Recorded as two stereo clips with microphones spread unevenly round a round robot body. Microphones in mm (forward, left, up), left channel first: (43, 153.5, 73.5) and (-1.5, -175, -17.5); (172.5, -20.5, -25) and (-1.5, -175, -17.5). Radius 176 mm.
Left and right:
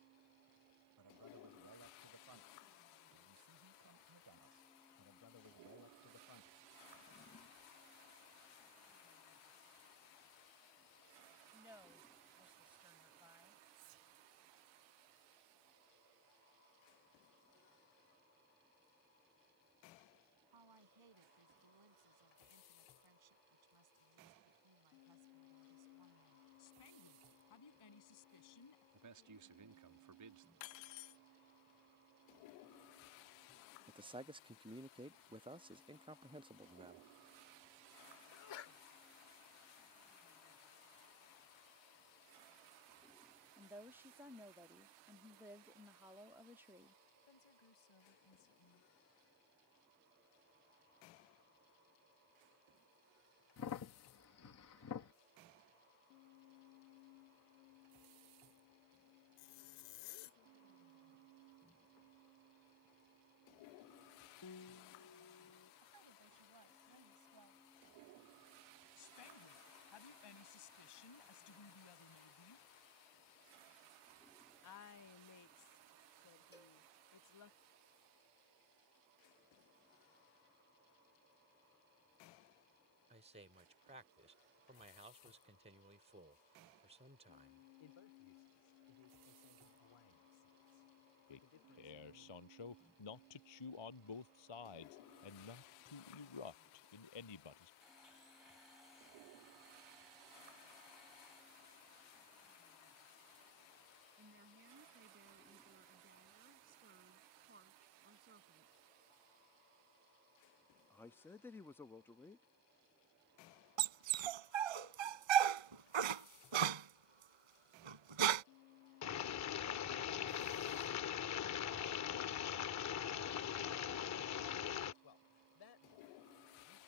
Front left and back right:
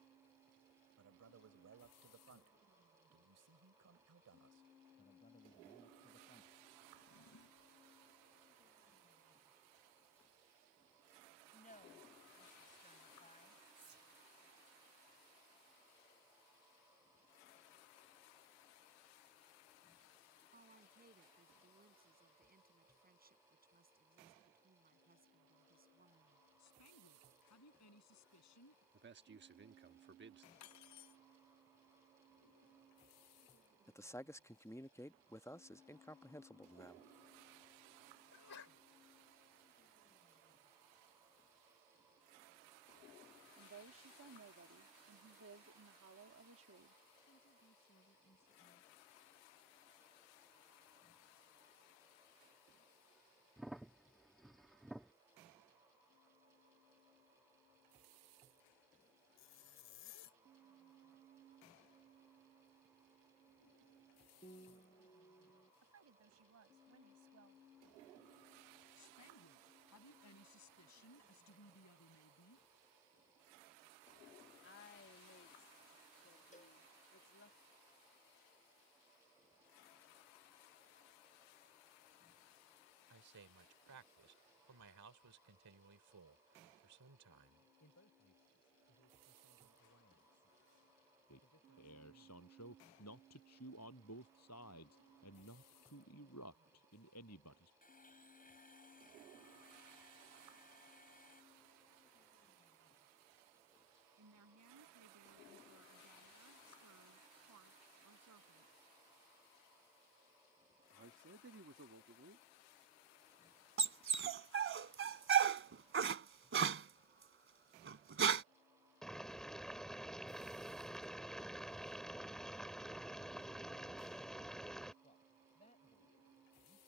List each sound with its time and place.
1.0 s a man speaking: 130° right
5.0 s a man speaking: 115° left
6.9 s a drawer: 25° left
11.5 s a woman speaking: 15° right
13.7 s whispering: 95° right
20.5 s a woman speaking: 90° right
26.6 s a woman speaking: 65° left
28.9 s a man speaking: 100° right
30.6 s cutlery clinking: 65° left
33.9 s a man speaking: 35° right
38.3 s a sneeze: 75° left
43.6 s a woman speaking: 170° right
47.3 s a woman speaking: 100° left
53.6 s a crack: 130° left
59.4 s a zipper: 55° left
64.4 s a piano: 110° left
65.8 s a woman speaking: 130° right
69.0 s a woman speaking: 65° left
74.6 s a woman speaking: 45° left
76.5 s a cowbell: 15° right
83.1 s a man speaking: 165° right
87.8 s a man speaking: 90° left
91.3 s a man speaking: 90° left
97.8 s a blender: 10° right
104.2 s a woman speaking: 160° right
110.9 s a man speaking: 175° left
113.8 s a dog barking: 110° right
119.0 s boiling: 130° left
125.0 s a man speaking: 115° left